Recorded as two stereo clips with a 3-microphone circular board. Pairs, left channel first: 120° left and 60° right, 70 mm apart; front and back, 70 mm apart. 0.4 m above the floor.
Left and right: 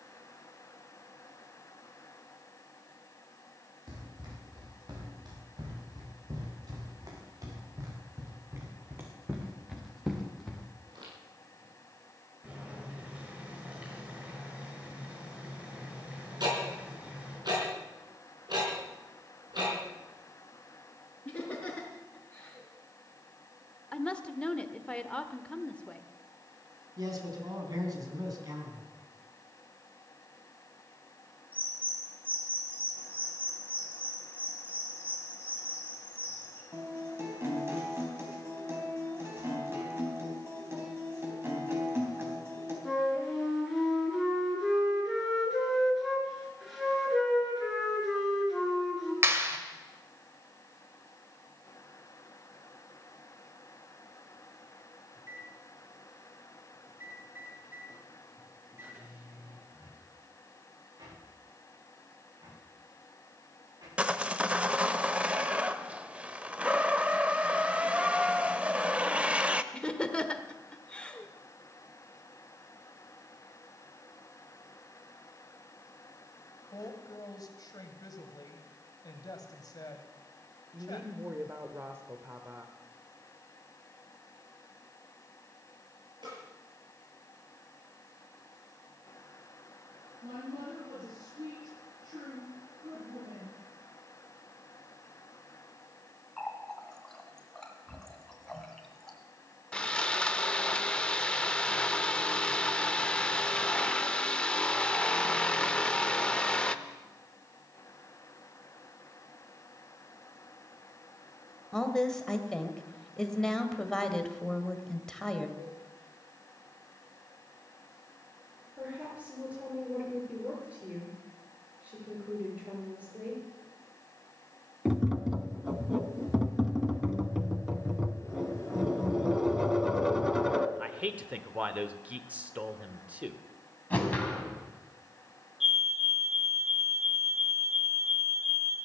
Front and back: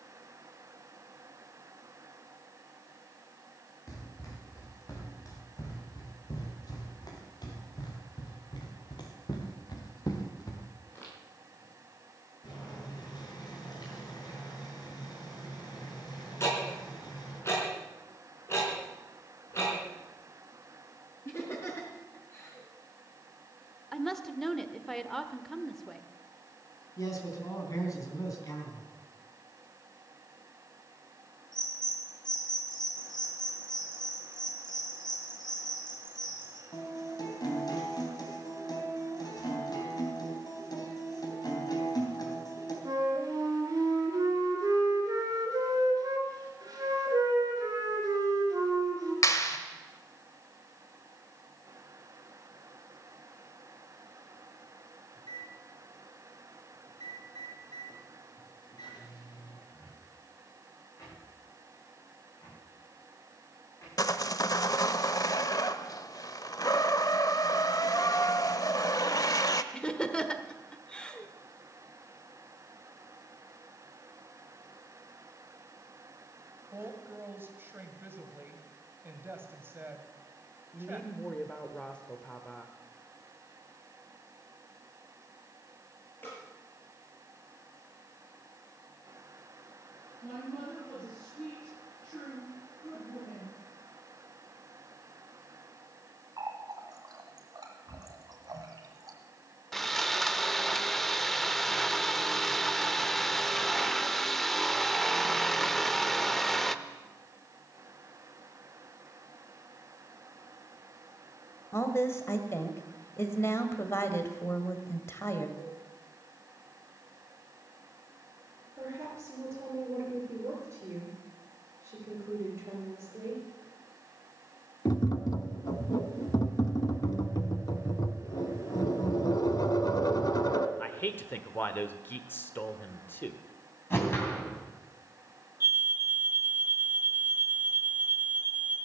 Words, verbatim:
I must have known it if I had often come this way. Yes, but to all appearances, a most scoundrel. Both girls shrank visibly, and Dustin said, "You needn't worry about Roscoe, Papa." My mother was a sweet, true, good woman. All this, I think, is now provided for with entire. Perhaps you will tell me what it would be worth to you, she concluded tremulously. I hate to think of why those geeks stole him too.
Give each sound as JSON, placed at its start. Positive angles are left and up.
{"t": 3.9, "sound": "running footsteps", "azimuth_deg": -45, "distance_m": 7.0}
{"t": 10.9, "sound": "footsteps", "azimuth_deg": -60, "distance_m": 7.0}
{"t": 12.4, "sound": "boiling", "azimuth_deg": 10, "distance_m": 5.0}
{"t": 16.4, "sound": "ticking", "azimuth_deg": -50, "distance_m": 5.5}
{"t": 21.2, "sound": "laughter", "azimuth_deg": 55, "distance_m": 4.0}
{"t": 23.9, "sound": "a woman speaking", "azimuth_deg": 75, "distance_m": 1.0}
{"t": 27.0, "sound": "a man speaking", "azimuth_deg": -35, "distance_m": 3.5}
{"t": 31.5, "sound": "a bird", "azimuth_deg": 5, "distance_m": 5.0}
{"t": 36.7, "sound": "a guitar", "azimuth_deg": -10, "distance_m": 3.5}
{"t": 42.9, "sound": "a flute", "azimuth_deg": -150, "distance_m": 3.5}
{"t": 49.2, "sound": "a clap", "azimuth_deg": -15, "distance_m": 1.6}
{"t": 55.2, "sound": "a microwave", "azimuth_deg": -5, "distance_m": 4.5}
{"t": 59.7, "sound": "a cupboard door", "azimuth_deg": -45, "distance_m": 9.0}
{"t": 64.0, "sound": "sawing", "azimuth_deg": 10, "distance_m": 0.6}
{"t": 69.7, "sound": "laughter", "azimuth_deg": 60, "distance_m": 1.2}
{"t": 76.7, "sound": "a woman speaking", "azimuth_deg": 125, "distance_m": 2.5}
{"t": 80.7, "sound": "a woman speaking", "azimuth_deg": -60, "distance_m": 1.2}
{"t": 86.2, "sound": "a snare drum", "azimuth_deg": -60, "distance_m": 6.5}
{"t": 90.2, "sound": "a woman speaking", "azimuth_deg": -75, "distance_m": 8.0}
{"t": 96.4, "sound": "a running tap", "azimuth_deg": -160, "distance_m": 1.9}
{"t": 99.7, "sound": "sawing", "azimuth_deg": 75, "distance_m": 0.6}
{"t": 111.7, "sound": "a woman speaking", "azimuth_deg": 40, "distance_m": 1.8}
{"t": 115.6, "sound": "a cowbell", "azimuth_deg": -25, "distance_m": 6.0}
{"t": 118.8, "sound": "a woman speaking", "azimuth_deg": -130, "distance_m": 6.5}
{"t": 124.8, "sound": "tapping", "azimuth_deg": 20, "distance_m": 0.8}
{"t": 130.8, "sound": "a man speaking", "azimuth_deg": -10, "distance_m": 0.9}
{"t": 133.9, "sound": "a whoosh", "azimuth_deg": 50, "distance_m": 3.0}
{"t": 135.6, "sound": "a fire alarm", "azimuth_deg": 20, "distance_m": 4.5}